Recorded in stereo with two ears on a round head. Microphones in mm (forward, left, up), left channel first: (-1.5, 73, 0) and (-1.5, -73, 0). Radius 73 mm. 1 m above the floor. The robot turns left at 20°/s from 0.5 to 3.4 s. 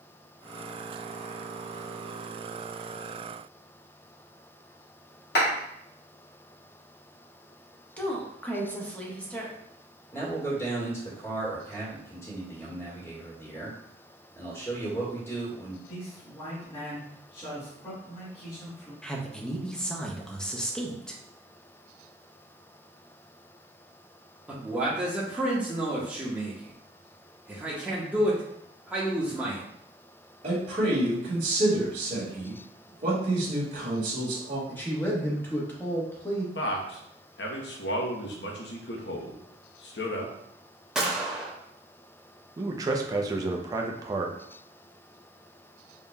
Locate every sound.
5.3 s a clap: 70° left (ahead or behind), 1.9 m
8.0 s a woman speaking: 10° left (ahead or behind), 0.9 m
10.1 s a man speaking: 15° left (ahead or behind), 1.5 m
15.9 s a man speaking: 25° left (ahead or behind), 1.8 m
19.0 s a man speaking: 5° left (ahead or behind), 0.6 m
24.5 s a man speaking: 10° right (ahead or behind), 0.8 m
30.4 s a man speaking: 40° right (ahead or behind), 1.5 m
34.7 s a man speaking: 15° left (ahead or behind), 1.0 m
36.5 s a man speaking: 75° left (ahead or behind), 0.9 m
41.0 s a gunshot: 5° right (ahead or behind), 0.9 m
42.6 s a man speaking: 20° right (ahead or behind), 0.6 m